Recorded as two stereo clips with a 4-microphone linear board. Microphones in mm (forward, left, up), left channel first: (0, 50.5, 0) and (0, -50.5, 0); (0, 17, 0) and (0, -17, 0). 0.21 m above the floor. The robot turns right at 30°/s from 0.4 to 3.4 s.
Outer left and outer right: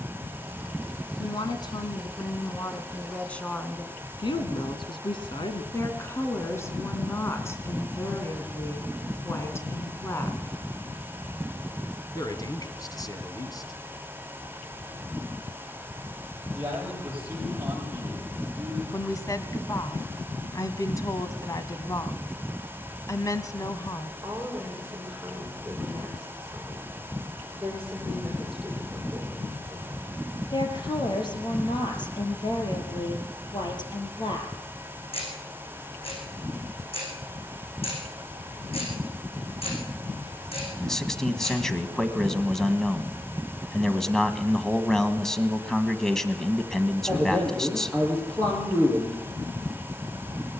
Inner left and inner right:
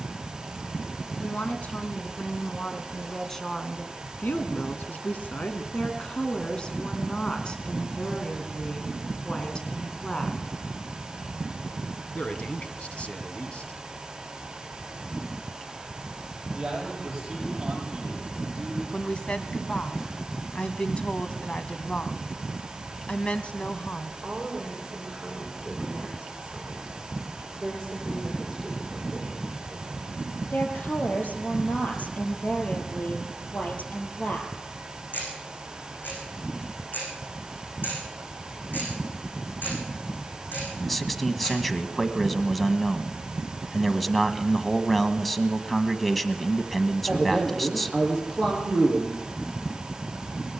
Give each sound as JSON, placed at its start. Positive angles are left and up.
{"t": 1.2, "sound": "a woman speaking", "azimuth_deg": 100, "distance_m": 1.6}
{"t": 4.0, "sound": "a woman speaking", "side_deg": 55, "distance_m": 2.0}
{"t": 5.7, "sound": "a woman speaking", "side_deg": 25, "distance_m": 2.5}
{"t": 12.2, "sound": "a man speaking", "side_deg": 40, "distance_m": 1.8}
{"t": 16.5, "sound": "a man speaking", "side_deg": -20, "distance_m": 8.0}
{"t": 18.9, "sound": "a woman speaking", "side_deg": 35, "distance_m": 1.3}
{"t": 24.2, "sound": "a woman speaking", "side_deg": -5, "distance_m": 8.5}
{"t": 30.5, "sound": "a woman speaking", "side_deg": 50, "distance_m": 4.0}
{"t": 35.1, "sound": "ticking", "side_deg": 70, "distance_m": 9.5}
{"t": 40.8, "sound": "a man speaking", "side_deg": 5, "distance_m": 1.5}
{"t": 47.1, "sound": "a man speaking", "side_deg": 15, "distance_m": 7.5}